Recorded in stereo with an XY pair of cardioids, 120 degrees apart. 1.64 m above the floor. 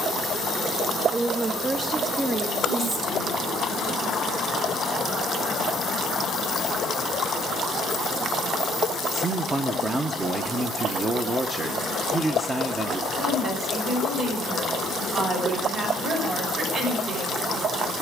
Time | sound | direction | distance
1.1 | a woman speaking | 50° right | 1.4 m
2.7 | a woman speaking | 45° right | 4.5 m
9.1 | a man speaking | 25° right | 1.2 m
13.1 | a woman speaking | 50° right | 6.5 m